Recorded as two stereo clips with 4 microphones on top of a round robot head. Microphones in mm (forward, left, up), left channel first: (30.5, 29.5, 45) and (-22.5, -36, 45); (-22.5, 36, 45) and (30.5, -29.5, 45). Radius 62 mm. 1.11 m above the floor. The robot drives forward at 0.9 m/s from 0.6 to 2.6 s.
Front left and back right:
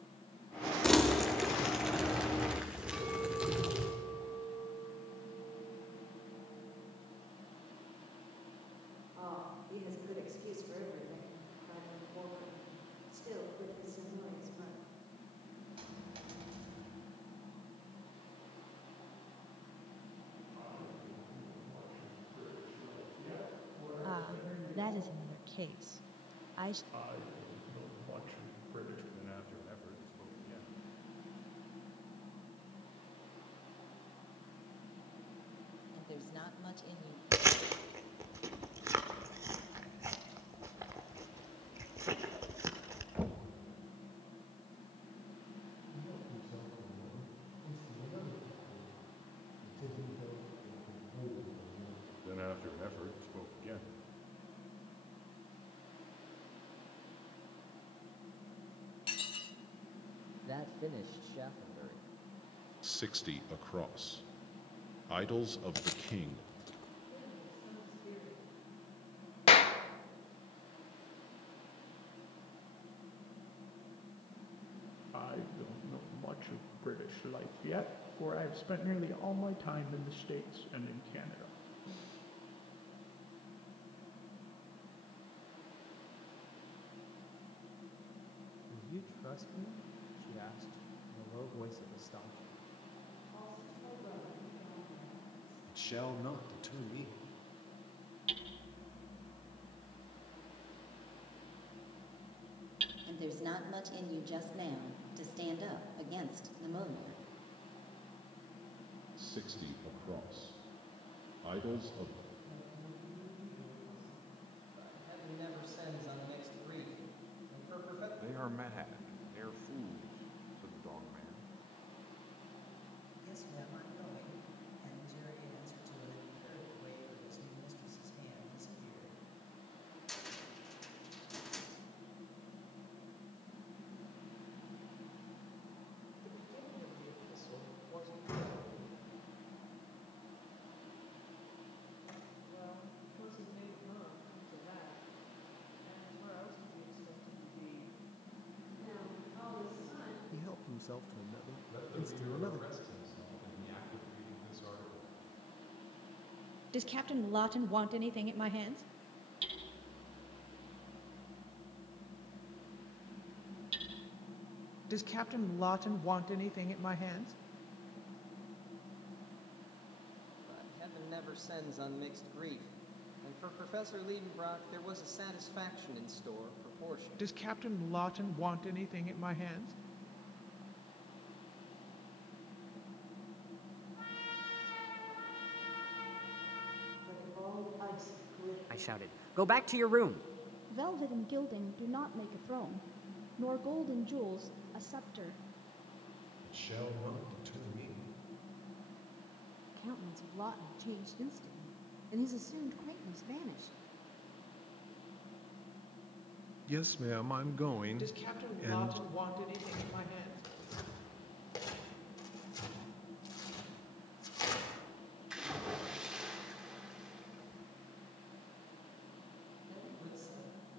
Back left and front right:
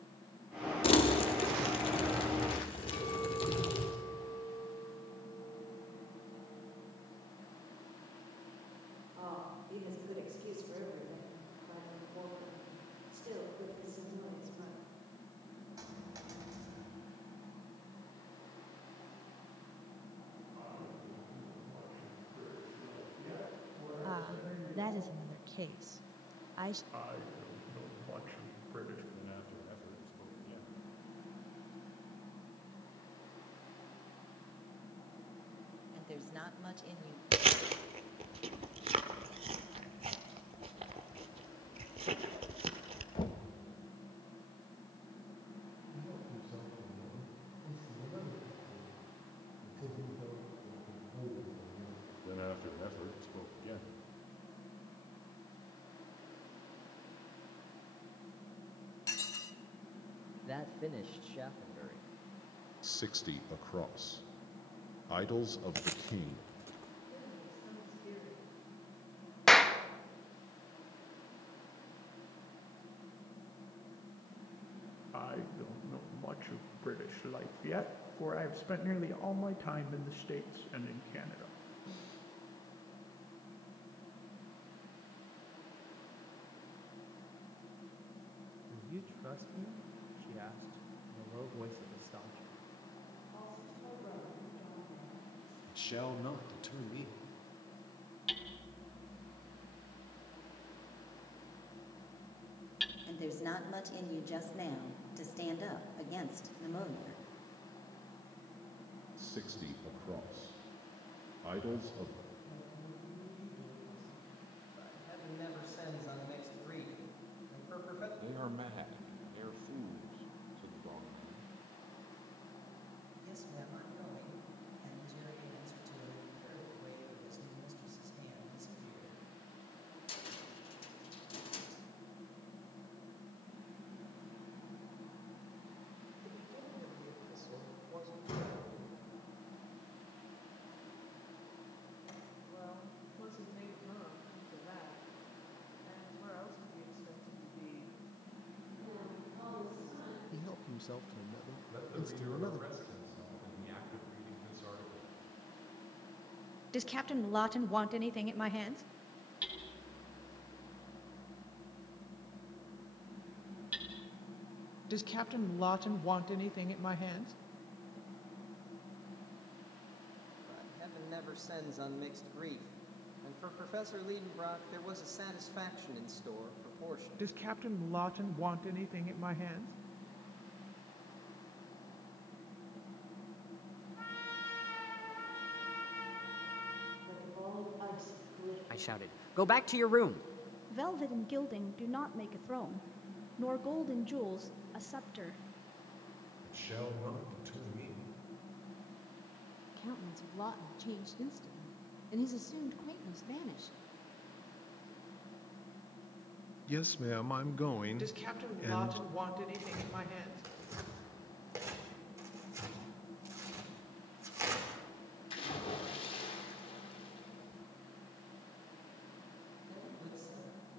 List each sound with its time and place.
0.8 s crumpling: 135° left, 2.5 m; by 3.9 s 150° left, 4 m
2.9 s a clink: 145° left, 9 m
9.2 s a woman speaking: 85° right, 5.5 m
15.8 s a dropped coin: 105° right, 2.5 m
20.5 s a man speaking: 95° right, 8.5 m
24.0 s a woman speaking: 95° right, 0.9 m
26.9 s a man speaking: 115° right, 5 m
29.1 s a man speaking: 120° left, 2.5 m
35.9 s a woman speaking: 25° left, 1.9 m
37.3 s chewing: 70° right, 1.4 m
43.1 s knocking: 160° left, 1.5 m
45.9 s a man speaking: 20° left, 6.5 m
52.2 s a man speaking: 165° left, 2.5 m
59.1 s dishes clattering: 75° left, 1.2 m
60.5 s a man speaking: 125° right, 1.0 m
62.8 s a man speaking: 145° left, 1.0 m
65.8 s chewing: 10° left, 1.3 m
67.1 s a woman speaking: 80° left, 6 m
69.5 s a clap: 45° left, 1.1 m
75.1 s a man speaking: 75° left, 1.3 m
81.9 s a snare drum: 90° left, 6.5 m
88.7 s a man speaking: 10° left, 1.4 m
93.3 s a woman speaking: 85° left, 6 m
95.7 s a man speaking: 95° left, 2.0 m
98.3 s hammering: 140° right, 1.6 m
103.1 s a woman speaking: 170° right, 2.5 m
109.2 s a man speaking: 105° right, 1.8 m
112.3 s a woman speaking: 155° left, 7 m
114.8 s a man speaking: 170° right, 7.5 m
118.2 s a man speaking: 65° right, 1.7 m
123.2 s a man speaking: straight ahead, 6.5 m
130.1 s a cupboard door: 135° left, 3 m
136.2 s a woman speaking: straight ahead, 5 m
138.2 s a door slam: 110° left, 8 m
142.4 s a woman speaking: 70° left, 2.5 m
148.8 s a woman speaking: 40° right, 8 m
150.3 s a man speaking: 105° left, 0.9 m
151.7 s a man speaking: 15° left, 5 m
156.7 s a woman speaking: 140° right, 1.0 m
159.4 s hammering: 125° right, 3 m
164.9 s a woman speaking: 100° left, 1.2 m
170.5 s a man speaking: 95° right, 2 m
177.2 s a woman speaking: 40° right, 0.7 m
184.0 s a trumpet: 65° left, 3.5 m
187.1 s a woman speaking: 80° right, 8 m
188.7 s a man speaking: 175° left, 0.5 m
190.7 s a woman speaking: 140° right, 0.8 m
196.4 s a man speaking: 115° right, 4.5 m
199.8 s a woman speaking: 175° left, 1.5 m
206.7 s a man speaking: straight behind, 0.7 m
208.0 s a woman speaking: 30° left, 3 m
209.5 s tearing paper: 5° left, 4 m
215.3 s a splash: 150° left, 3 m
219.7 s a man speaking: 85° right, 9.5 m